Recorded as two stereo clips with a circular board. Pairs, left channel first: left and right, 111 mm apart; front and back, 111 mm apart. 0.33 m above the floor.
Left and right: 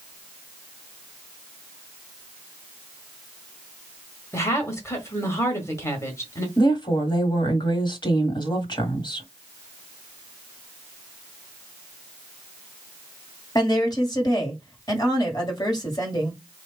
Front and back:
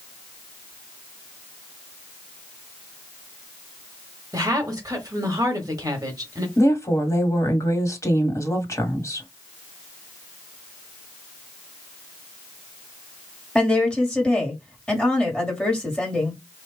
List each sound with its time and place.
4.3 s a woman speaking: 140° left, 1.3 m
6.6 s a woman speaking: 55° left, 1.5 m
13.6 s a woman speaking: 75° left, 1.7 m